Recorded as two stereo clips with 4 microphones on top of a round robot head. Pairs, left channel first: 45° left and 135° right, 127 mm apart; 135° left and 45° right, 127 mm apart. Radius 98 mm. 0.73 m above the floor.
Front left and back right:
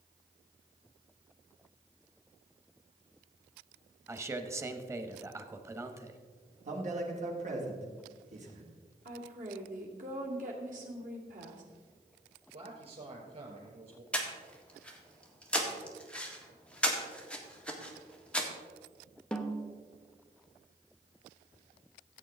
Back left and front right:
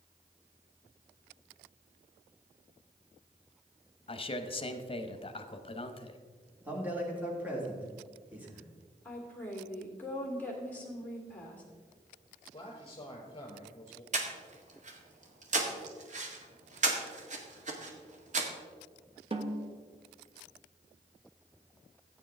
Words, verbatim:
I shared the same fate of the Aquapagante. Some delegates are present, isn't it? I pray thee, go and get me some repast. Blackie saw him coming.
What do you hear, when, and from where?
4.1 s a man speaking: 160° left, 1.1 m
6.7 s a man speaking: 120° right, 2.5 m
9.1 s a woman speaking: 145° right, 2.5 m
12.5 s a man speaking: 170° right, 4 m
14.1 s breathing: 40° right, 1.8 m
19.3 s a snare drum: 35° right, 1.3 m